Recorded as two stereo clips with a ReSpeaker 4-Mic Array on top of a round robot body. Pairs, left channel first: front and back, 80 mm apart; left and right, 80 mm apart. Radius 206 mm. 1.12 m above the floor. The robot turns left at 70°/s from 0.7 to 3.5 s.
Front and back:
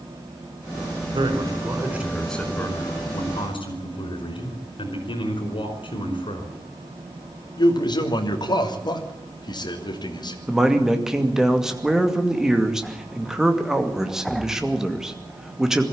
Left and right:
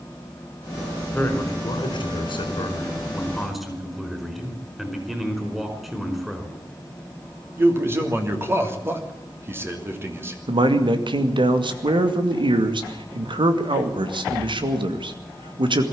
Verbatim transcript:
"Very much obliged, sir," said Berger, when Conniston concluded reading, and beginning to walk to and fro. "You presume on your cloth, but," he said, lifting his head. The mighty neck came down square from the ears and curved outwards into shoulders, which had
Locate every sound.
1.1 s a man speaking: 160° left, 4.5 m; by 6.6 s 5° right, 4.5 m
7.6 s a man speaking: 30° right, 3 m
10.5 s a man speaking: 95° right, 2.5 m